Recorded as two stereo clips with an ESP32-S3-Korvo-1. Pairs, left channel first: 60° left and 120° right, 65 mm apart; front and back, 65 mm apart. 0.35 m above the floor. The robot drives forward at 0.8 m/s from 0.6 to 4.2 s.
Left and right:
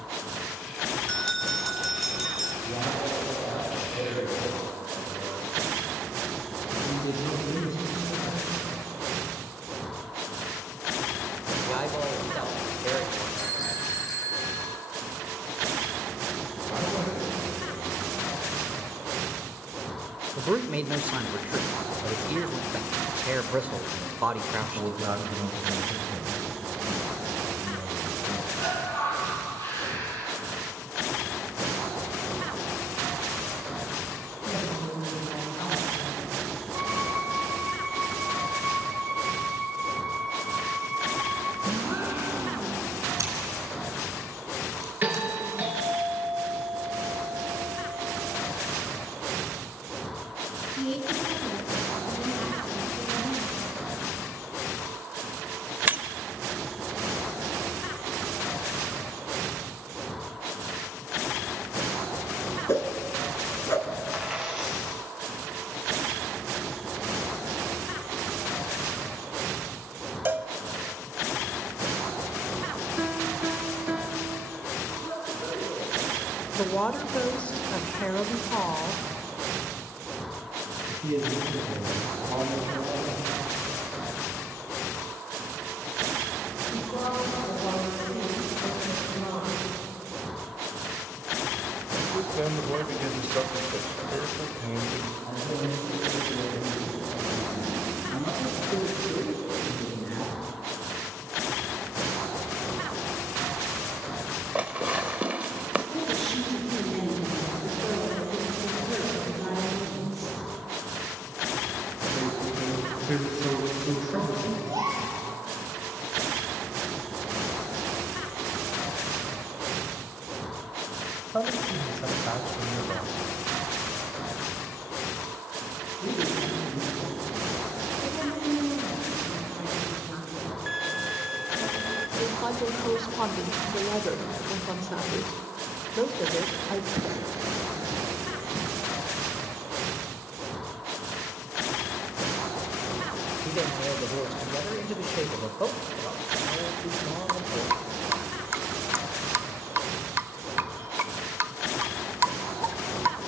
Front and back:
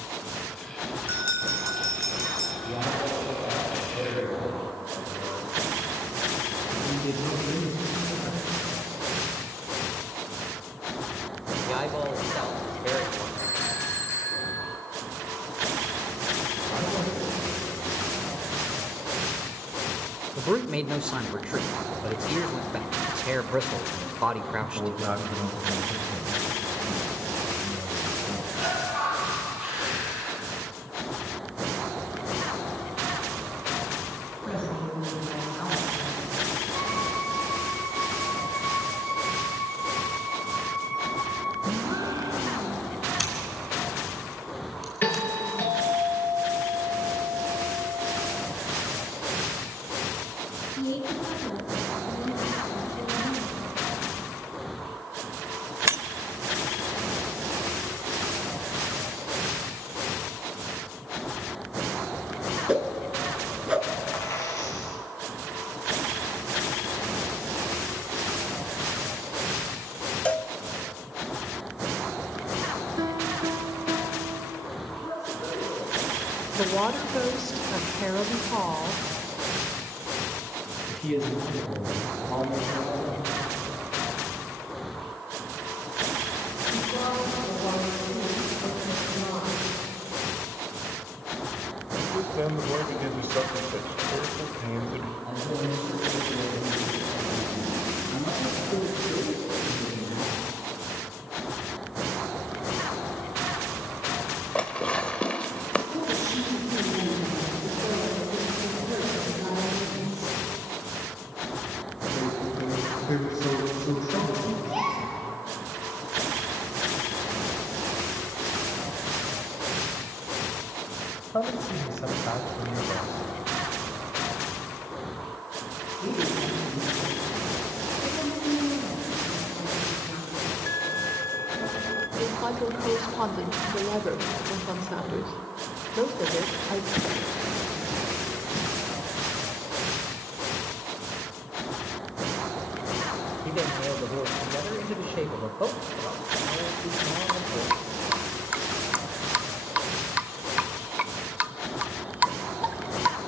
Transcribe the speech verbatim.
The eyeball itself is very good. The brute made no sign of retreat, but its ears went back, its hair bristled, and its body crouched together. He ate the pepper, and then asked her if she was hungry for something. The Water Ghost of Harrowby Hall. If he isn't comfortable, I'll make sure I go. He crosses the water sea for Turkish love. But just then the boy began to suffer such fearful pains that he... I don't search for him like a man. I'm not a filthy maniac. How is she to hear anything? The girl thinks the clerk is not in evidence. They, they, they were so, so troublesome. Come and see me sometimes when you're lonesome. He is one to be talked to. If I'm feeling lonely and my friends might not be able to help. You'll find your correspondence in the library, Professor von Sanders. Most of it I've... He then nailed the boards together into the shape of a boat about twelve feet long and four feet wide.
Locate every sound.
1.1 s a bell: 130° left, 1.0 m; by 2.5 s 160° left, 1.9 m
2.6 s a man speaking: 80° left, 9.5 m; by 5.7 s 90° left, 9.5 m
6.7 s a woman speaking: 50° left, 4.5 m
11.6 s a man speaking: 80° left, 1.0 m
13.4 s a bicycle bell: 50° left, 10 m
16.6 s a man speaking: 20° left, 7 m
20.4 s a man speaking: 130° right, 0.9 m
24.6 s a man speaking: 115° right, 1.9 m
28.5 s a cough: 90° left, 9.5 m
34.5 s a woman speaking: 70° left, 4.5 m
36.7 s a violin: 155° right, 5.5 m
41.6 s a gasp: 170° right, 2.5 m
43.2 s scissors: 85° right, 5.5 m
45.0 s a doorbell: 55° right, 6 m
50.8 s a woman speaking: 35° right, 5 m
55.9 s breaking glass: 170° right, 0.5 m
62.7 s a whoosh: 105° left, 1.3 m
64.1 s a dropped coin: 40° right, 6 m
70.2 s a cowbell: 65° right, 1.0 m
73.0 s a piano: 175° left, 1.6 m
75.0 s a woman speaking: 25° left, 3.5 m
76.5 s a woman speaking: 80° left, 0.9 m
80.9 s a man speaking: 90° right, 3.5 m
86.7 s a woman speaking: 15° left, 9.5 m
92.0 s a man speaking: 165° right, 1.4 m
95.2 s a man speaking: 110° left, 10 m
98.1 s a man speaking: straight ahead, 4 m
104.5 s dishes clattering: 60° right, 1.0 m
105.9 s a woman speaking: 145° left, 5.5 m
112.2 s a man speaking: 30° right, 5.5 m
114.7 s a gasp: 100° right, 4 m
121.3 s a man speaking: 15° right, 1.5 m
126.0 s a man speaking: 65° left, 9.5 m
128.0 s a woman speaking: 10° right, 4.5 m
130.7 s a violin: 35° right, 0.6 m
132.2 s a woman speaking: 140° left, 1.0 m
136.9 s crushing: 100° right, 0.8 m
143.4 s a man speaking: 135° left, 1.1 m
147.3 s dripping: 130° right, 0.6 m